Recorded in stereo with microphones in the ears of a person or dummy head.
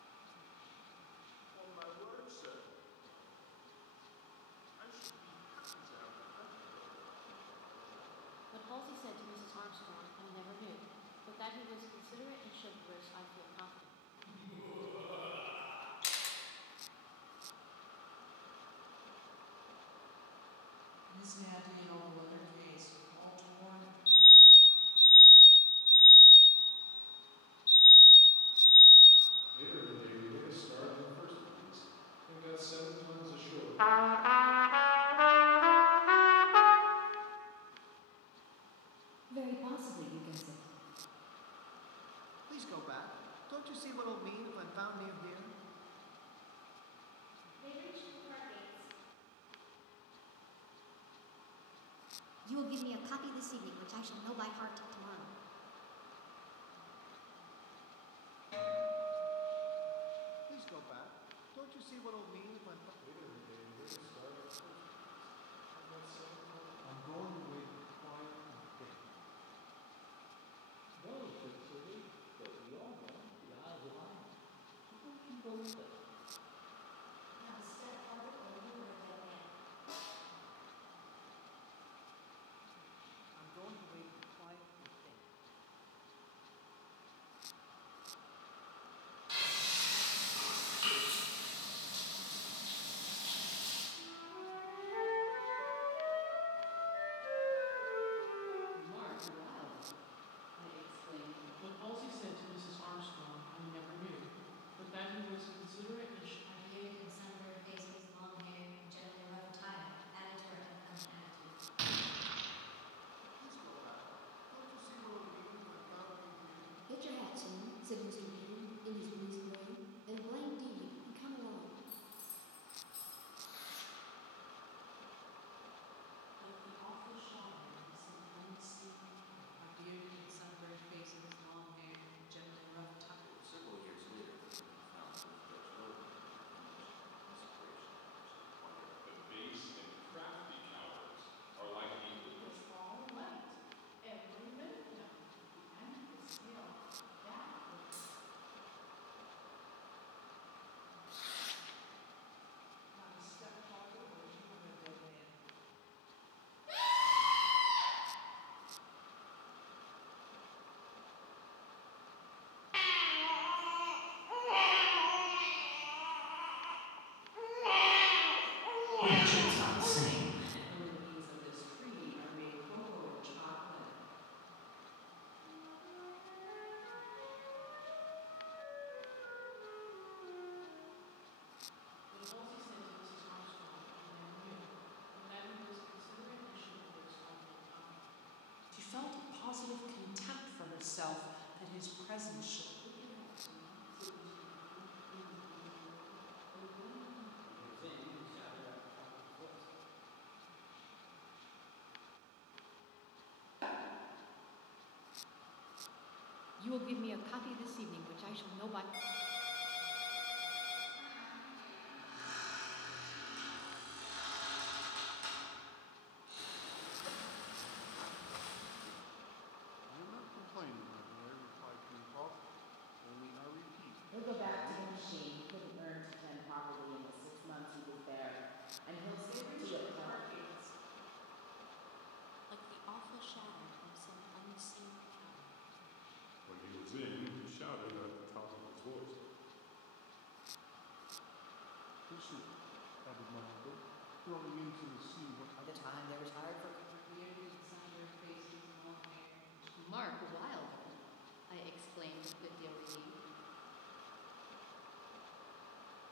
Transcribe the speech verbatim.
On my word, sir. I should be happy to have the pleasure. What Halsey said to Missus Armstrong, I never knew, but that he was considerate and chivalrous, I feel confident. Miss Nadine on the leather case, all torn. Later in the day, we hit a start in the first place and got seven tons ashore. Very possibly, you guess it. Please go back. Don't you see what it'll mean if I'm found near here? They reached the car gates. You will give me a copy this evening, which I shall know by heart tomorrow. Please go back. Don't you see what it'll mean if I'm found? I'm going away quiet and quick. No, said Sylvie, but we all know the eyes are lying. People can believe it. Now, stepfather or you were a dead man. I'm going away quiet and think. Said Mister Bean in his breezy way, and Blaine Deed, come along. Like the awful shadow of some unseen, our bearded and sunburned faces, long hair, and gently rough tie. Several years later, they found with Dutch Logan and inspiration. The base and crafty cowards are like the small light. Every minute now, the end of the scale. It's not the same. The leaves of this tree are made cocoa or chocolate. When Halsey said to Missus Armstrong, I never knew, and that he was considerate and chivalrous all the time. She felt a positive contempt for herself that his presence should quicken her. You will give me a copy this evening, which I shall know by... I'm not complaining, my boy, replied Peacock. Only I repeat. He'll go back to the machine. He couldn't learn to tend properly in the six months he was there. And he'll stick to it targets. Like the awful shadow of some unseen power. When he was in, he shouted at the top of his voice. Listen, added my uncle, throwing into the sea. By the time they retired for beard and sunburned faces and long hair. Mark Wilder, I exclaimed, a good deal relieved.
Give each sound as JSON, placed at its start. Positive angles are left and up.
{"t": 1.5, "sound": "a man speaking", "side_deg": 75, "distance_m": 1.2}
{"t": 8.5, "sound": "a woman speaking", "side_deg": 25, "distance_m": 0.7}
{"t": 14.2, "sound": "laughter", "side_deg": -40, "distance_m": 2.5}
{"t": 16.0, "sound": "a camera shutter", "side_deg": 60, "distance_m": 0.8}
{"t": 21.1, "sound": "a woman speaking", "side_deg": -65, "distance_m": 1.3}
{"t": 24.1, "sound": "a fire alarm", "side_deg": 45, "distance_m": 2.5}
{"t": 29.5, "sound": "a man speaking", "side_deg": -35, "distance_m": 2.0}
{"t": 33.8, "sound": "a trumpet", "side_deg": 85, "distance_m": 0.5}
{"t": 39.3, "sound": "a woman speaking", "side_deg": -25, "distance_m": 0.5}
{"t": 42.5, "sound": "a man speaking", "side_deg": -65, "distance_m": 0.6}
{"t": 47.6, "sound": "a woman speaking", "side_deg": -35, "distance_m": 1.7}
{"t": 52.5, "sound": "a woman speaking", "side_deg": -75, "distance_m": 0.6}
{"t": 58.5, "sound": "a guitar", "side_deg": 40, "distance_m": 2.0}
{"t": 60.5, "sound": "a man speaking", "side_deg": 50, "distance_m": 0.5}
{"t": 63.0, "sound": "a man speaking", "side_deg": -20, "distance_m": 0.5}
{"t": 66.8, "sound": "a man speaking", "side_deg": 30, "distance_m": 0.8}
{"t": 71.0, "sound": "a man speaking", "side_deg": -20, "distance_m": 0.8}
{"t": 77.4, "sound": "a woman speaking", "side_deg": -45, "distance_m": 1.7}
{"t": 79.9, "sound": "a snare drum", "side_deg": 70, "distance_m": 1.0}
{"t": 83.3, "sound": "a man speaking", "side_deg": -10, "distance_m": 0.7}
{"t": 89.3, "sound": "frying", "side_deg": -25, "distance_m": 2.5}
{"t": 93.9, "sound": "a flute", "side_deg": -30, "distance_m": 1.4}
{"t": 98.8, "sound": "a woman speaking", "side_deg": -25, "distance_m": 1.1}
{"t": 101.6, "sound": "a woman speaking", "side_deg": 5, "distance_m": 1.2}
{"t": 106.5, "sound": "a woman speaking", "side_deg": -70, "distance_m": 2.0}
{"t": 111.8, "sound": "an explosion", "side_deg": -65, "distance_m": 0.6}
{"t": 113.4, "sound": "a man speaking", "side_deg": -60, "distance_m": 1.1}
{"t": 116.9, "sound": "a woman speaking", "side_deg": -35, "distance_m": 0.6}
{"t": 121.9, "sound": "keys jangling", "side_deg": 35, "distance_m": 3.5}
{"t": 123.4, "sound": "tearing paper", "side_deg": 20, "distance_m": 0.8}
{"t": 126.4, "sound": "a woman speaking", "side_deg": -85, "distance_m": 2.5}
{"t": 129.6, "sound": "a woman speaking", "side_deg": -65, "distance_m": 1.1}
{"t": 133.2, "sound": "a man speaking", "side_deg": 45, "distance_m": 1.1}
{"t": 139.1, "sound": "a man speaking", "side_deg": -10, "distance_m": 2.0}
{"t": 142.2, "sound": "a woman speaking", "side_deg": 10, "distance_m": 2.5}
{"t": 147.9, "sound": "a dropped coin", "side_deg": -65, "distance_m": 2.5}
{"t": 151.1, "sound": "tearing paper", "side_deg": 45, "distance_m": 0.6}
{"t": 152.9, "sound": "a woman speaking", "side_deg": 0, "distance_m": 2.0}
{"t": 156.7, "sound": "a scream", "side_deg": 45, "distance_m": 3.0}
{"t": 162.7, "sound": "a baby crying", "side_deg": 5, "distance_m": 0.6}
{"t": 169.0, "sound": "a man speaking", "side_deg": -10, "distance_m": 3.5}
{"t": 170.7, "sound": "a woman speaking", "side_deg": -55, "distance_m": 2.5}
{"t": 175.4, "sound": "a flute", "side_deg": -65, "distance_m": 3.0}
{"t": 182.1, "sound": "a woman speaking", "side_deg": -45, "distance_m": 2.0}
{"t": 188.7, "sound": "a woman speaking", "side_deg": 50, "distance_m": 1.1}
{"t": 192.8, "sound": "a woman speaking", "side_deg": -35, "distance_m": 3.0}
{"t": 197.4, "sound": "a man speaking", "side_deg": -10, "distance_m": 2.0}
{"t": 203.6, "sound": "tapping", "side_deg": -45, "distance_m": 2.0}
{"t": 206.6, "sound": "a woman speaking", "side_deg": 5, "distance_m": 0.7}
{"t": 208.9, "sound": "a ringtone", "side_deg": 10, "distance_m": 1.1}
{"t": 211.0, "sound": "a squeak", "side_deg": -40, "distance_m": 1.3}
{"t": 216.4, "sound": "breathing", "side_deg": 55, "distance_m": 0.6}
{"t": 219.9, "sound": "a man speaking", "side_deg": 90, "distance_m": 0.5}
{"t": 224.1, "sound": "a woman speaking", "side_deg": -35, "distance_m": 0.5}
{"t": 229.2, "sound": "a woman speaking", "side_deg": -85, "distance_m": 1.5}
{"t": 232.5, "sound": "a woman speaking", "side_deg": 70, "distance_m": 0.7}
{"t": 236.5, "sound": "a man speaking", "side_deg": 50, "distance_m": 1.0}
{"t": 242.1, "sound": "a man speaking", "side_deg": 30, "distance_m": 0.6}
{"t": 245.6, "sound": "a man speaking", "side_deg": 25, "distance_m": 0.9}
{"t": 246.9, "sound": "a woman speaking", "side_deg": -15, "distance_m": 2.0}
{"t": 249.8, "sound": "a woman speaking", "side_deg": 60, "distance_m": 0.9}